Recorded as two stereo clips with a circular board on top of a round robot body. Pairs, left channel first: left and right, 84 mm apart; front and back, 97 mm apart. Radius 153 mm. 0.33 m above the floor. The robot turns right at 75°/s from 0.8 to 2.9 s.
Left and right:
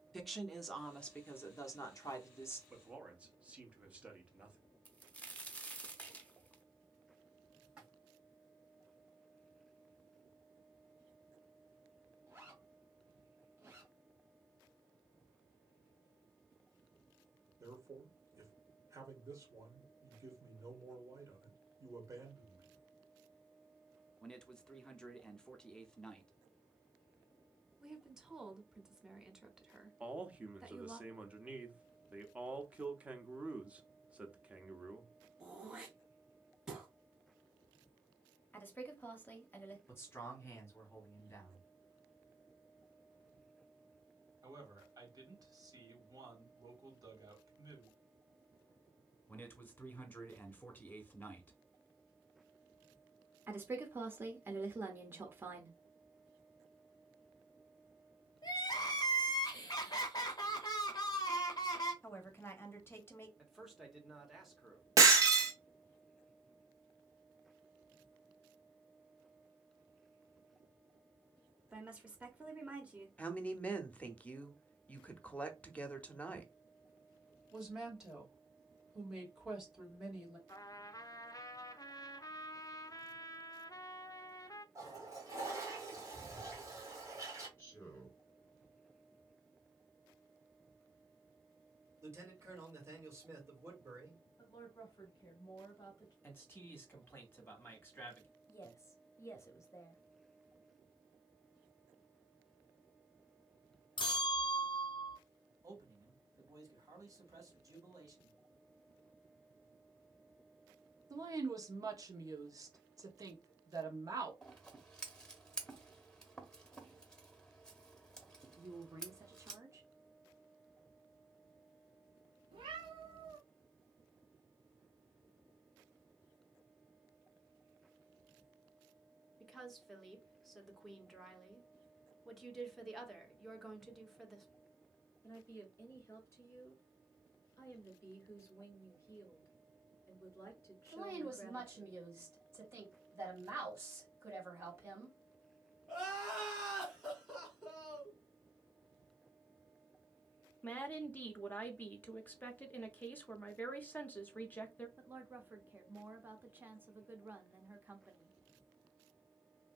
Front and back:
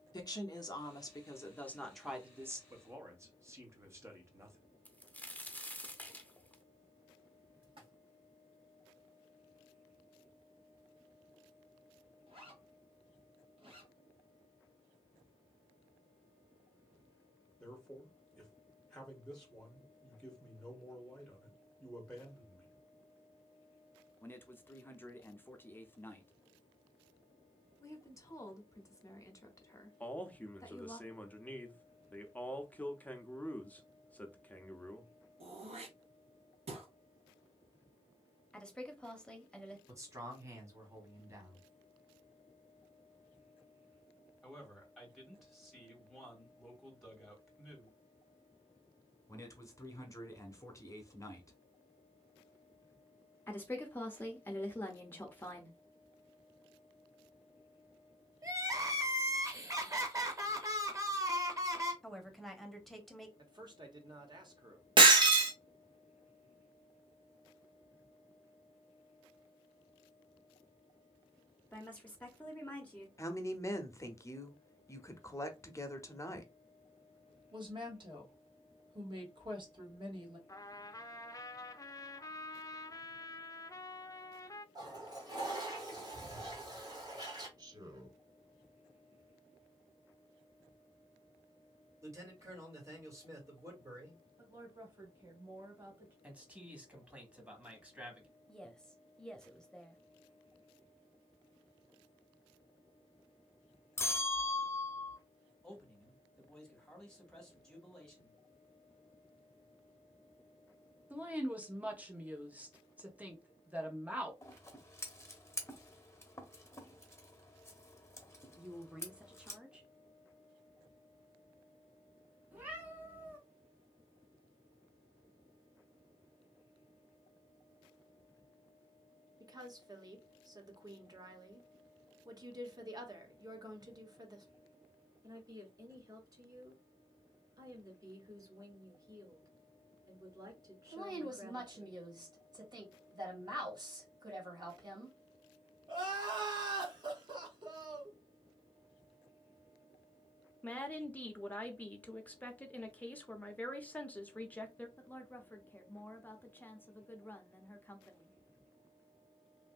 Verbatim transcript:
Fiction is honest because it does not try to dis- But Florence seemed to have studied nothing. Therefore, if having this one, you give me no more light on it, you abandon me. When it was three hundred forty-eighth night. We have been told, Princess Mary interrupted her. All humans are the lo- same underneath. They all kill kangaroos, said the kangaroo. Add a sprig of parsley and a little... But strong hands were holding him down. However, I didn't see one local dugout canoe. When it was three hundred forty-eighth night. Add a sprig of parsley and a little onion chopped fine. However, can I undertake to make... At first I did not ask her. But I must respectfully remind you... How many men, think you, you could collect together tonight? Was Manto, who made quest through many... La- so... Lieutenant Colonel Nathaniel Smith of Woodbury. But Lord Rufford cared more about the... And tedious complaints about my extravagance. Yes, yes, it was there. Opening him, the boys could hardly suppress their jubilation. The lion was much amused to think that a mouse... You will bring such a charge? Because, Philippe, said the Queen dryly, what you did for the other, you are going to do for this. Can I be of any help to you? I am the bee whose wing you healed, and would like to show... The lion was gratitude. Much amused to think that a mouse could ever help him. Mad indeed would I be to expect it in a case where my very senses reject their... But Lord Rufford cared more about the chance of a good run than her company.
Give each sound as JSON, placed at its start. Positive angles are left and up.
{"t": 0.1, "sound": "a woman speaking", "azimuth_deg": 0, "distance_m": 1.0}
{"t": 2.7, "sound": "a man speaking", "azimuth_deg": -170, "distance_m": 1.2}
{"t": 4.8, "sound": "a crack", "azimuth_deg": 50, "distance_m": 0.9}
{"t": 7.6, "sound": "a splash", "azimuth_deg": -165, "distance_m": 1.8}
{"t": 12.3, "sound": "a zipper", "azimuth_deg": -155, "distance_m": 1.4}
{"t": 17.6, "sound": "a man speaking", "azimuth_deg": -80, "distance_m": 1.2}
{"t": 24.2, "sound": "a man speaking", "azimuth_deg": 25, "distance_m": 0.8}
{"t": 27.8, "sound": "a woman speaking", "azimuth_deg": -10, "distance_m": 0.9}
{"t": 30.0, "sound": "a man speaking", "azimuth_deg": -45, "distance_m": 0.8}
{"t": 35.4, "sound": "throat clearing", "azimuth_deg": -170, "distance_m": 0.6}
{"t": 38.5, "sound": "a woman speaking", "azimuth_deg": 70, "distance_m": 1.1}
{"t": 39.9, "sound": "a man speaking", "azimuth_deg": 140, "distance_m": 1.6}
{"t": 44.4, "sound": "a man speaking", "azimuth_deg": -90, "distance_m": 1.8}
{"t": 49.3, "sound": "a man speaking", "azimuth_deg": 35, "distance_m": 1.3}
{"t": 53.5, "sound": "a woman speaking", "azimuth_deg": -50, "distance_m": 0.9}
{"t": 58.4, "sound": "crying", "azimuth_deg": 125, "distance_m": 0.8}
{"t": 62.0, "sound": "a woman speaking", "azimuth_deg": 90, "distance_m": 1.1}
{"t": 63.4, "sound": "a man speaking", "azimuth_deg": -175, "distance_m": 1.3}
{"t": 65.0, "sound": "breaking glass", "azimuth_deg": -140, "distance_m": 0.7}
{"t": 71.7, "sound": "a woman speaking", "azimuth_deg": -40, "distance_m": 1.2}
{"t": 73.2, "sound": "a woman speaking", "azimuth_deg": 30, "distance_m": 0.9}
{"t": 77.5, "sound": "a woman speaking", "azimuth_deg": -175, "distance_m": 2.0}
{"t": 80.5, "sound": "a trumpet", "azimuth_deg": 50, "distance_m": 0.5}
{"t": 84.8, "sound": "a toilet flushing", "azimuth_deg": -140, "distance_m": 1.6}
{"t": 87.6, "sound": "a man speaking", "azimuth_deg": 150, "distance_m": 2.5}
{"t": 92.0, "sound": "a man speaking", "azimuth_deg": -135, "distance_m": 2.0}
{"t": 94.4, "sound": "a woman speaking", "azimuth_deg": 140, "distance_m": 1.4}
{"t": 96.2, "sound": "a man speaking", "azimuth_deg": 120, "distance_m": 1.5}
{"t": 98.5, "sound": "a woman speaking", "azimuth_deg": 80, "distance_m": 0.9}
{"t": 104.0, "sound": "a bell", "azimuth_deg": 65, "distance_m": 0.5}
{"t": 105.6, "sound": "a man speaking", "azimuth_deg": -80, "distance_m": 1.7}
{"t": 111.1, "sound": "a woman speaking", "azimuth_deg": -110, "distance_m": 1.2}
{"t": 114.4, "sound": "scissors", "azimuth_deg": 20, "distance_m": 1.2}
{"t": 118.6, "sound": "a woman speaking", "azimuth_deg": -105, "distance_m": 1.0}
{"t": 122.5, "sound": "a cat meowing", "azimuth_deg": -105, "distance_m": 0.8}
{"t": 129.4, "sound": "a woman speaking", "azimuth_deg": 180, "distance_m": 1.2}
{"t": 135.2, "sound": "a woman speaking", "azimuth_deg": 145, "distance_m": 2.0}
{"t": 140.9, "sound": "a woman speaking", "azimuth_deg": -145, "distance_m": 2.0}
{"t": 145.9, "sound": "crying", "azimuth_deg": -170, "distance_m": 1.9}
{"t": 150.6, "sound": "a woman speaking", "azimuth_deg": 55, "distance_m": 0.8}
{"t": 155.0, "sound": "a woman speaking", "azimuth_deg": -50, "distance_m": 0.9}